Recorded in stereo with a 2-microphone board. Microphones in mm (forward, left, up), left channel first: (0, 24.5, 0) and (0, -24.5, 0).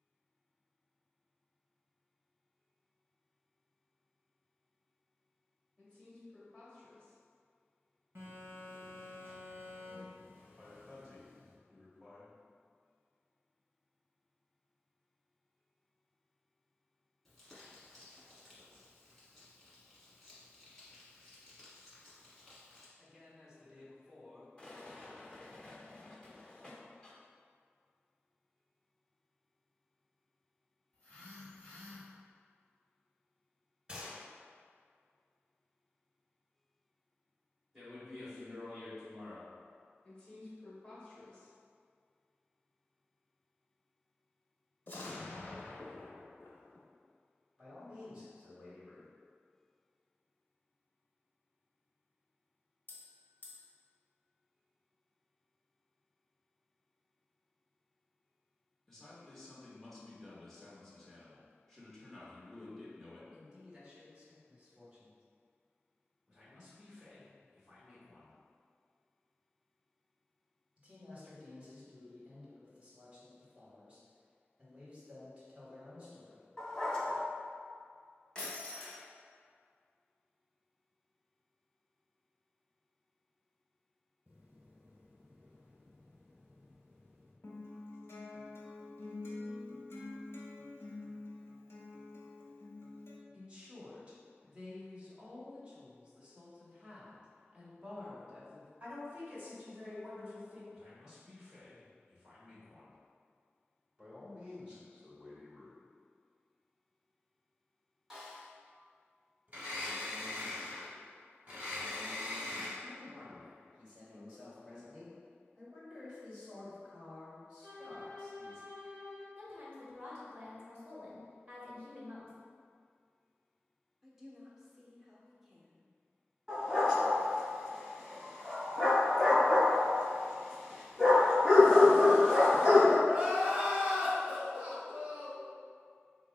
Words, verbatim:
It seems preposterous. I have plenty, he replied. Again, as the day before, there would be a funeral here tomorrow. It seems preposterous. By all means, said Lady Bird. Decidedly something must be done to silence this animal. Should it turn out he really did know it. Indeed, I should expect misfortunes. But I must be fed if I make one. The tea master deems his duty ended with the selection of the flowers, and leaves them to tell their own story. They used all the tools the Sultan had and borrowed of them. I don't think it's such a very wonderful thing. But I must be fed if I make one. By all means, said Lady Bird. He said to himself presently, I wonder if this sort of car starts easy. Sometimes the parotid glands are swollen, as in human monks. I do not see how we can.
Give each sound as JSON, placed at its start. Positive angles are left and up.
{"t": 5.8, "sound": "a woman speaking", "side_deg": 20, "distance_m": 0.9}
{"t": 8.2, "sound": "a phone buzzing", "side_deg": -55, "distance_m": 1.1}
{"t": 10.6, "sound": "a man speaking", "side_deg": -10, "distance_m": 1.3}
{"t": 17.2, "sound": "crumpling", "side_deg": 0, "distance_m": 1.2}
{"t": 23.0, "sound": "a man speaking", "side_deg": -15, "distance_m": 1.1}
{"t": 24.6, "sound": "a rattle", "side_deg": 25, "distance_m": 1.1}
{"t": 30.9, "sound": "a phone buzzing", "side_deg": 15, "distance_m": 1.5}
{"t": 33.9, "sound": "a gunshot", "side_deg": -20, "distance_m": 0.8}
{"t": 37.7, "sound": "a man speaking", "side_deg": -5, "distance_m": 1.4}
{"t": 40.0, "sound": "a woman speaking", "side_deg": 20, "distance_m": 1.3}
{"t": 44.9, "sound": "an explosion", "side_deg": 50, "distance_m": 0.7}
{"t": 47.6, "sound": "a man speaking", "side_deg": -20, "distance_m": 1.4}
{"t": 52.9, "sound": "a bell", "side_deg": 50, "distance_m": 0.9}
{"t": 58.9, "sound": "a man speaking", "side_deg": 5, "distance_m": 0.9}
{"t": 63.3, "sound": "a man speaking", "side_deg": -25, "distance_m": 1.1}
{"t": 66.3, "sound": "a man speaking", "side_deg": -15, "distance_m": 1.0}
{"t": 70.8, "sound": "a man speaking", "side_deg": -30, "distance_m": 1.0}
{"t": 76.6, "sound": "a dog barking", "side_deg": 15, "distance_m": 0.6}
{"t": 78.3, "sound": "breaking glass", "side_deg": 15, "distance_m": 1.2}
{"t": 84.3, "sound": "footsteps", "side_deg": -40, "distance_m": 0.8}
{"t": 87.4, "sound": "a guitar", "side_deg": 70, "distance_m": 0.7}
{"t": 93.3, "sound": "a woman speaking", "side_deg": -25, "distance_m": 0.9}
{"t": 98.8, "sound": "a woman speaking", "side_deg": -30, "distance_m": 1.4}
{"t": 100.7, "sound": "a man speaking", "side_deg": -15, "distance_m": 1.6}
{"t": 104.0, "sound": "a man speaking", "side_deg": -20, "distance_m": 1.2}
{"t": 108.1, "sound": "a snare drum", "side_deg": -5, "distance_m": 1.5}
{"t": 109.5, "sound": "a blender", "side_deg": -35, "distance_m": 1.2}
{"t": 112.8, "sound": "a man speaking", "side_deg": -20, "distance_m": 1.7}
{"t": 117.6, "sound": "a violin", "side_deg": -25, "distance_m": 0.7}
{"t": 119.4, "sound": "a woman speaking", "side_deg": -25, "distance_m": 0.8}
{"t": 124.0, "sound": "a woman speaking", "side_deg": -5, "distance_m": 0.8}
{"t": 126.5, "sound": "a dog barking", "side_deg": -10, "distance_m": 1.8}
{"t": 133.1, "sound": "crying", "side_deg": -25, "distance_m": 0.8}